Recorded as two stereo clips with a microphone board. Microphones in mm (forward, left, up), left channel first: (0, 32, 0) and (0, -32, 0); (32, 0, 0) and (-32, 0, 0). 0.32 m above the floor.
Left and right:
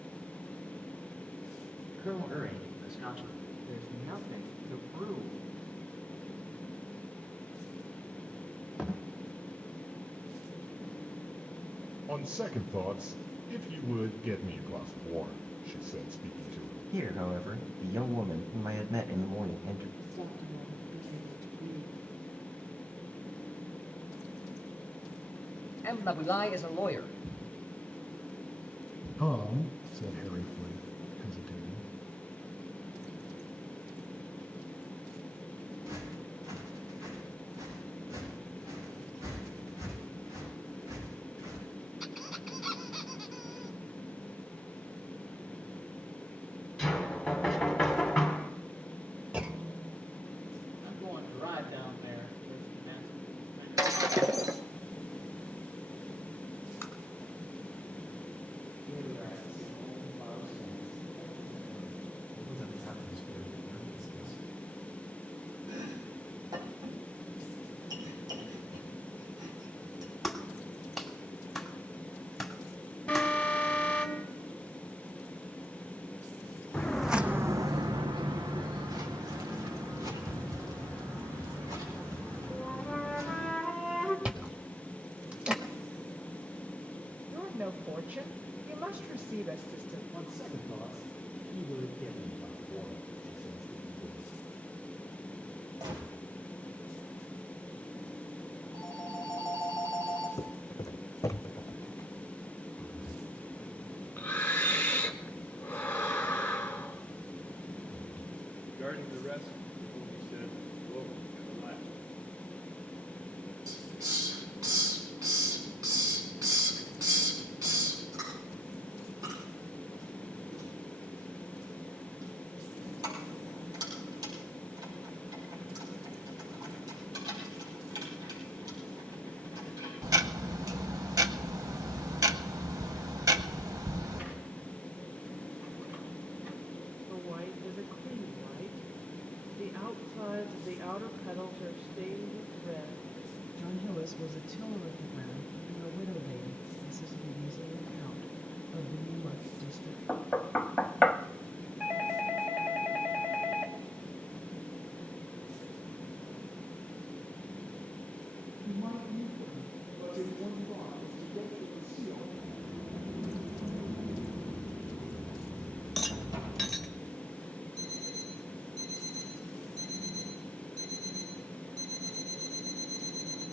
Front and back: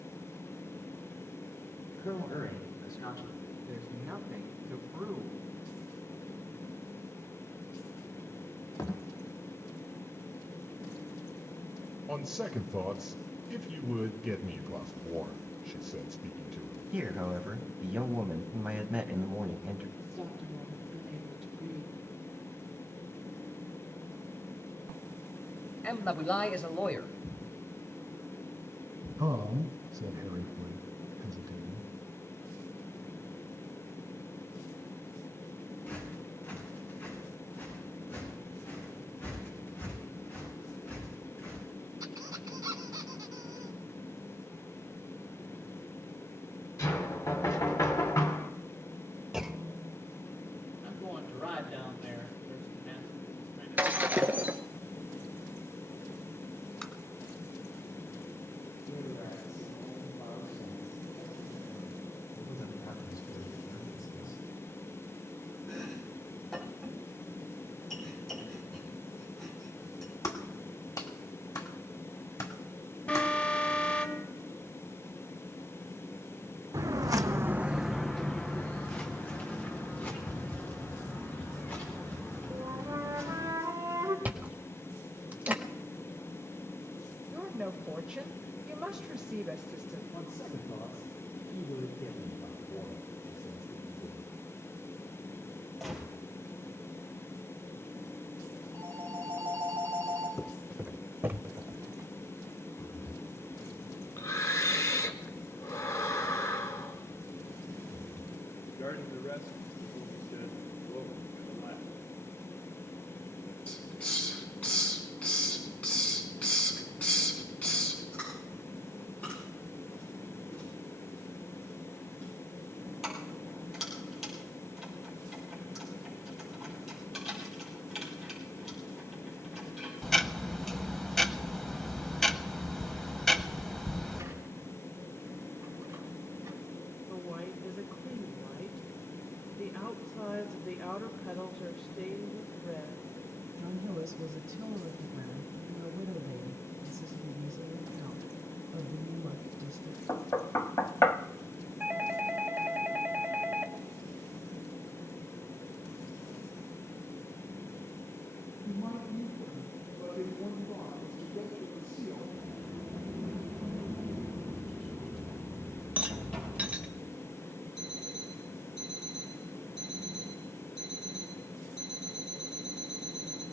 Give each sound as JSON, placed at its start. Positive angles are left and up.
{"t": 2.0, "sound": "a man speaking", "azimuth_deg": -10, "distance_m": 5.0}
{"t": 3.7, "sound": "a man speaking", "azimuth_deg": -120, "distance_m": 2.5}
{"t": 8.8, "sound": "a thud", "azimuth_deg": -15, "distance_m": 5.0}
{"t": 12.1, "sound": "a man speaking", "azimuth_deg": -110, "distance_m": 1.2}
{"t": 16.9, "sound": "a man speaking", "azimuth_deg": -115, "distance_m": 1.5}
{"t": 20.0, "sound": "a woman speaking", "azimuth_deg": -95, "distance_m": 8.0}
{"t": 25.8, "sound": "a man speaking", "azimuth_deg": 55, "distance_m": 1.2}
{"t": 27.2, "sound": "a thud", "azimuth_deg": -55, "distance_m": 8.0}
{"t": 29.2, "sound": "a man speaking", "azimuth_deg": 175, "distance_m": 3.0}
{"t": 35.9, "sound": "footsteps", "azimuth_deg": -60, "distance_m": 7.5}
{"t": 42.0, "sound": "a squeak", "azimuth_deg": -175, "distance_m": 1.3}
{"t": 46.8, "sound": "knocking", "azimuth_deg": 5, "distance_m": 2.0}
{"t": 49.3, "sound": "a clunk", "azimuth_deg": -120, "distance_m": 0.8}
{"t": 50.8, "sound": "a man speaking", "azimuth_deg": -65, "distance_m": 6.5}
{"t": 53.8, "sound": "breaking glass", "azimuth_deg": -120, "distance_m": 1.5}
{"t": 56.8, "sound": "tapping", "azimuth_deg": 70, "distance_m": 1.3}
{"t": 58.9, "sound": "a man speaking", "azimuth_deg": -20, "distance_m": 8.5}
{"t": 62.4, "sound": "a man speaking", "azimuth_deg": -5, "distance_m": 8.0}
{"t": 65.7, "sound": "chopping", "azimuth_deg": -85, "distance_m": 3.5}
{"t": 70.2, "sound": "a clap", "azimuth_deg": 5, "distance_m": 2.0}
{"t": 73.1, "sound": "an alarm", "azimuth_deg": 35, "distance_m": 2.5}
{"t": 76.7, "sound": "footsteps", "azimuth_deg": 165, "distance_m": 1.1}
{"t": 82.5, "sound": "a flute", "azimuth_deg": -175, "distance_m": 2.5}
{"t": 84.2, "sound": "chewing", "azimuth_deg": -150, "distance_m": 1.4}
{"t": 87.3, "sound": "a woman speaking", "azimuth_deg": -120, "distance_m": 1.0}
{"t": 90.1, "sound": "a man speaking", "azimuth_deg": -5, "distance_m": 3.5}
{"t": 95.8, "sound": "a gunshot", "azimuth_deg": -90, "distance_m": 4.0}
{"t": 98.7, "sound": "a phone ringing", "azimuth_deg": -55, "distance_m": 6.0}
{"t": 100.4, "sound": "footsteps", "azimuth_deg": 90, "distance_m": 0.7}
{"t": 102.8, "sound": "breathing", "azimuth_deg": 25, "distance_m": 1.4}
{"t": 108.7, "sound": "a man speaking", "azimuth_deg": -10, "distance_m": 4.0}
{"t": 113.7, "sound": "a hiss", "azimuth_deg": -65, "distance_m": 3.5}
{"t": 118.1, "sound": "chewing", "azimuth_deg": -65, "distance_m": 9.5}
{"t": 123.0, "sound": "keys jangling", "azimuth_deg": -95, "distance_m": 7.5}
{"t": 130.0, "sound": "ticking", "azimuth_deg": -85, "distance_m": 0.6}
{"t": 134.2, "sound": "a sliding door", "azimuth_deg": -150, "distance_m": 2.5}
{"t": 137.1, "sound": "a woman speaking", "azimuth_deg": -60, "distance_m": 1.3}
{"t": 143.6, "sound": "a woman speaking", "azimuth_deg": 175, "distance_m": 2.5}
{"t": 150.1, "sound": "knocking", "azimuth_deg": 15, "distance_m": 0.9}
{"t": 151.8, "sound": "a doorbell", "azimuth_deg": -145, "distance_m": 1.6}
{"t": 158.7, "sound": "a woman speaking", "azimuth_deg": -45, "distance_m": 6.5}
{"t": 162.3, "sound": "a sliding door", "azimuth_deg": -70, "distance_m": 5.0}
{"t": 166.0, "sound": "a rattle", "azimuth_deg": 175, "distance_m": 1.0}
{"t": 167.8, "sound": "an alarm clock", "azimuth_deg": -100, "distance_m": 5.0}